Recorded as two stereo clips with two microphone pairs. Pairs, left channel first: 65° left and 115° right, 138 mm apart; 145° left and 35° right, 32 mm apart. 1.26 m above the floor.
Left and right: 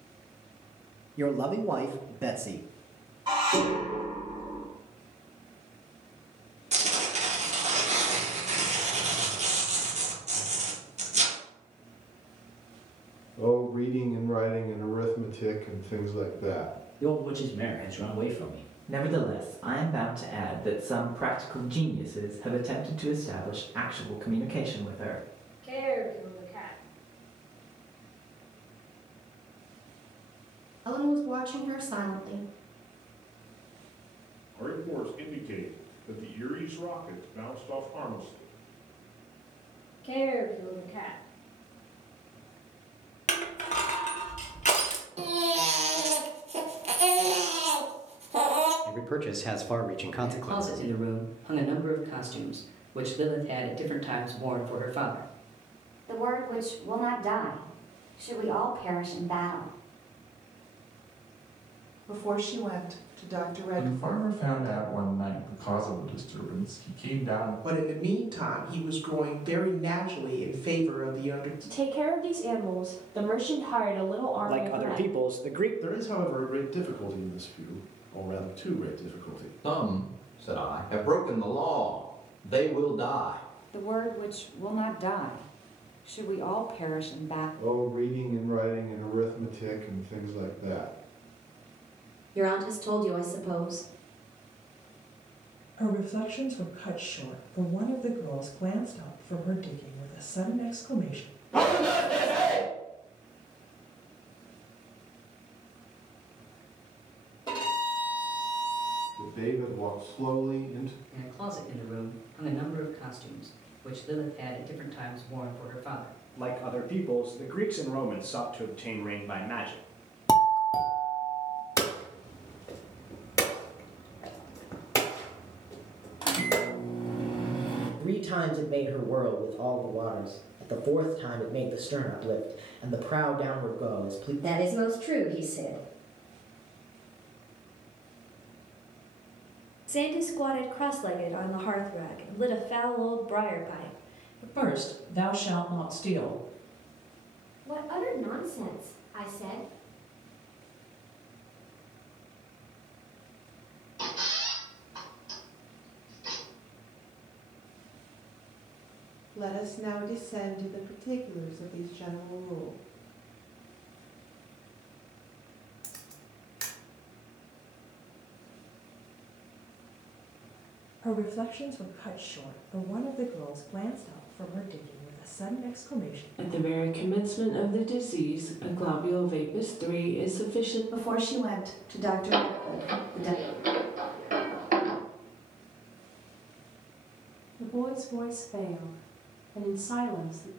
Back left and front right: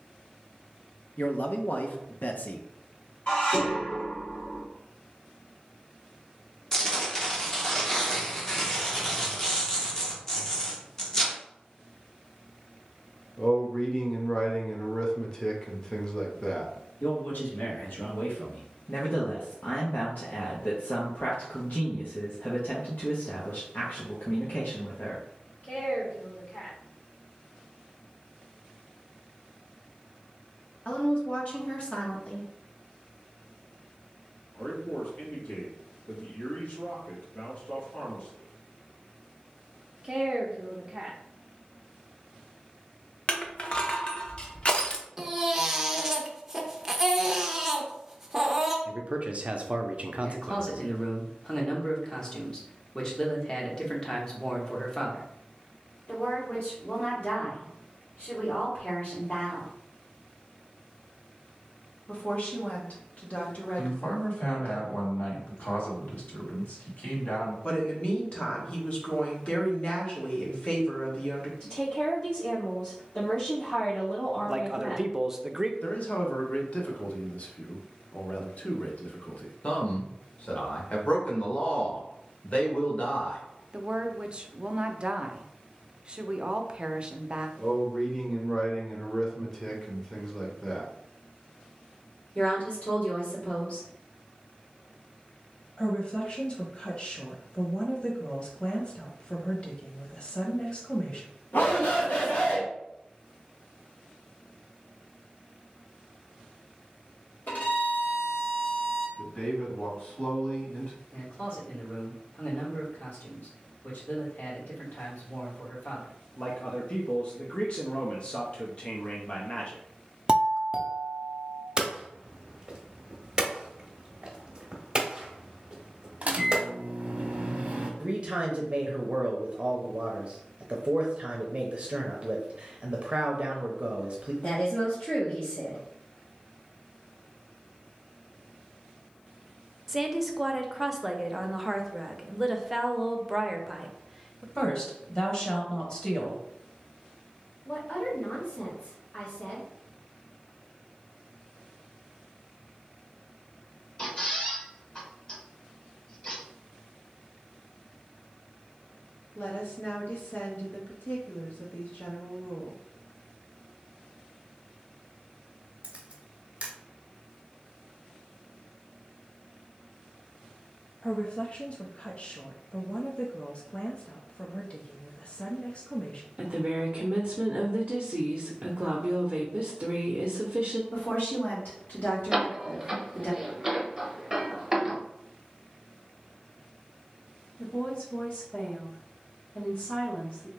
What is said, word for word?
Your loving wife, Betsy. Oh, reading and writing and arithmetic and things like that. The old witch's mare has run away from me. Nevertheless, I am bound to add that some practical geniuses have attempted to establish actual communication with her. Careful, the cat. Ellen was watching her silently. Our reports indicate that the Erie's rocket bounced off harmlessly. Careful, the cat. Every purchase has far-reaching consequences. In the closet in the room hung a number of costumes, which Lilith had at different times worn for her father. The word which will not die, should we all perish in battle. Before she went to Doctor Redford. When the farmer found out one night the cause of the disturbance, he came down. But in the meantime, he was growing very naturally in favor of the younger. To take care of these animals, the merchant hired a little army like of other men. peoples, the Greek. There is, however, a great difficulty in this view, or rather, too great difficulty. Some, said I, have broken the law. They will die. The word which will not die. Should we all perish in battle? Oh, reading and writing and arithmetic and things like that. Your aunt has told you, I suppose. Her reflections were cut short, for one of the girls glanced up from her digging with a sudden exclamation. David walked slowly into... In a closet in the room hung a number of costumes, which Lilith had at different times worn for her father. Like other peoples, the Greeks and Romans sought to obtain rain by magic. Three times it made her whirl with all the waters. At the fourth time it made the stern uplift, and the prow downward go as ple- That is most true, he said. Sandy squatted cross-legged on the hearthrug and lit a foul old briar pipe. But first, thou shalt not steal. What utter nonsense, I said. Let us now descend to the particulars of these general rules. Her reflections were cut short, for one of the girls glanced up from her digging with a sudden exclamation. At the very commencement of the disease, a globule of Apis three is sufficient. Before she went to Doctor Redford, the doctor. The boy's voice failed, and in silence the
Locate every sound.
1.2 s a man speaking: 175° left, 0.7 m
3.3 s dishes clattering: 170° right, 1.7 m
6.7 s tearing paper: 145° right, 0.9 m
13.4 s a man speaking: 80° left, 0.8 m
17.0 s a man speaking: 135° left, 1.3 m
18.9 s a man speaking: 165° left, 0.9 m
25.6 s a woman speaking: 160° left, 2.0 m
30.9 s a woman speaking: 165° right, 1.2 m
34.5 s a man speaking: 170° left, 1.6 m
40.0 s a woman speaking: 25° left, 0.5 m
43.3 s crushing: 90° left, 0.6 m
45.2 s a baby crying: 115° right, 0.6 m
48.9 s a man speaking: 30° right, 0.5 m
50.2 s a man speaking: 150° right, 1.1 m
56.1 s a woman speaking: 165° right, 2 m
62.1 s a woman speaking: straight behind, 1.2 m
63.8 s a man speaking: 125° left, 1.7 m
67.6 s a woman speaking: 170° right, 1.4 m
71.6 s a woman speaking: 165° right, 1.6 m
74.5 s a man speaking: 110° right, 0.5 m
75.8 s a man speaking: 105° left, 0.8 m
79.6 s a man speaking: 105° left, 1.2 m
83.7 s a woman speaking: 20° left, 0.5 m
87.6 s a man speaking: 140° right, 1.2 m
92.3 s a woman speaking: 170° right, 2 m
95.8 s a woman speaking: 90° left, 1.1 m
101.5 s a shout: 150° left, 1.2 m
107.5 s a violin: 125° left, 1.2 m
109.2 s a man speaking: 100° left, 1.5 m
111.1 s a man speaking: 160° left, 2.0 m
116.4 s a man speaking: 145° left, 0.6 m
120.3 s a doorbell: 10° left, 0.5 m
121.8 s hammering: 10° left, 0.9 m
126.2 s a microwave: 5° left, 0.8 m
128.0 s a man speaking: 80° right, 0.6 m
134.4 s a woman speaking: 165° right, 0.9 m
139.9 s a woman speaking: 50° left, 0.6 m
144.6 s a woman speaking: 85° left, 1.0 m
147.7 s a woman speaking: 175° right, 1.9 m
154.0 s a squeak: 160° right, 1.4 m
159.3 s a woman speaking: 135° left, 1.3 m
165.8 s a camera shutter: 20° right, 1.1 m
171.0 s a woman speaking: 135° left, 0.6 m
176.4 s a woman speaking: 10° left, 0.6 m
180.9 s a woman speaking: 150° left, 1.9 m
182.3 s a door slam: 115° right, 0.8 m
187.6 s a woman speaking: 125° left, 1.2 m